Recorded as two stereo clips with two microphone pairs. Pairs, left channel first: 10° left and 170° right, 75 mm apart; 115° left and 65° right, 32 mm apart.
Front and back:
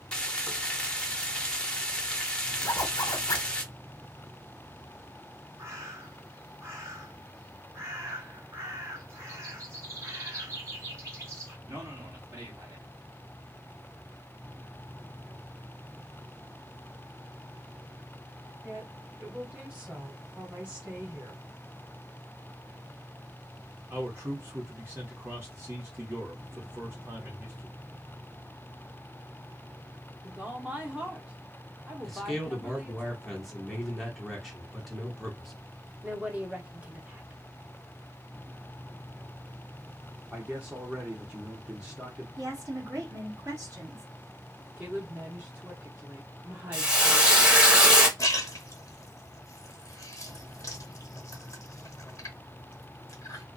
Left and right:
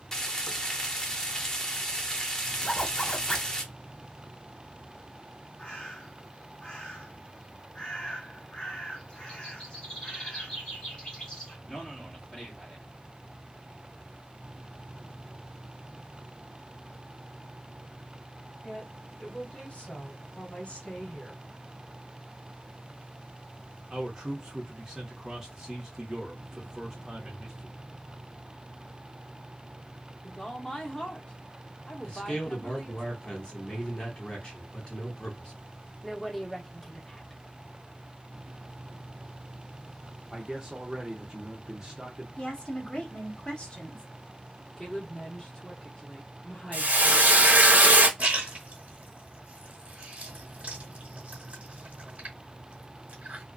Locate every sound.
0.1 s frying: 65° left, 0.6 m
2.6 s a zipper: 45° left, 0.6 m
5.6 s a bird: 165° left, 1.7 m
11.7 s a man speaking: 170° right, 1.4 m
18.6 s a woman speaking: 125° left, 1.5 m
23.9 s a man speaking: 135° right, 1.1 m
30.2 s a woman speaking: 140° left, 0.8 m
32.0 s a man speaking: 95° left, 1.2 m
36.0 s a woman speaking: 165° right, 0.8 m
40.3 s a man speaking: 115° right, 0.7 m
42.4 s a woman speaking: 170° left, 1.1 m
44.8 s a woman speaking: 165° left, 0.7 m
46.7 s frying: 95° right, 0.8 m
48.2 s a splash: 30° right, 0.9 m